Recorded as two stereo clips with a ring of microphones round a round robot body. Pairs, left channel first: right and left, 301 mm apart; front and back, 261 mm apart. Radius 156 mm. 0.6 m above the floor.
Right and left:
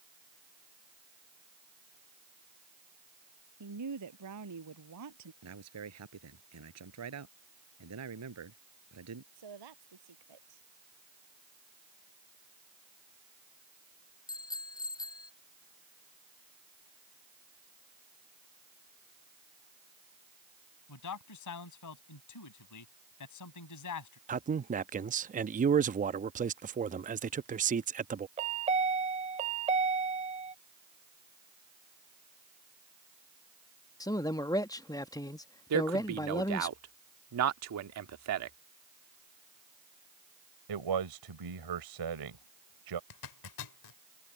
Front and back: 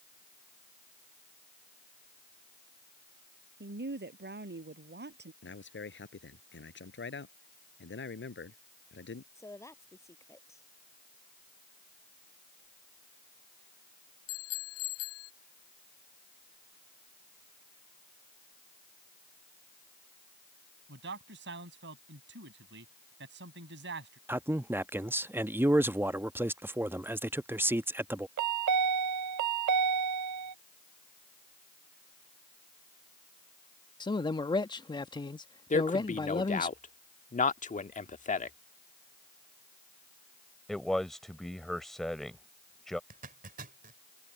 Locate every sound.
3.6 s a woman speaking: 130° left
5.4 s a man speaking: 50° left
9.3 s a woman speaking: 80° left
14.3 s a bicycle bell: 10° right
20.9 s a man speaking: 125° right
24.3 s a man speaking: 110° left
28.4 s a chime: 160° left
34.0 s a man speaking: 35° right
35.7 s a man speaking: 60° left
40.7 s a man speaking: 90° left
43.1 s a zipper: 115° right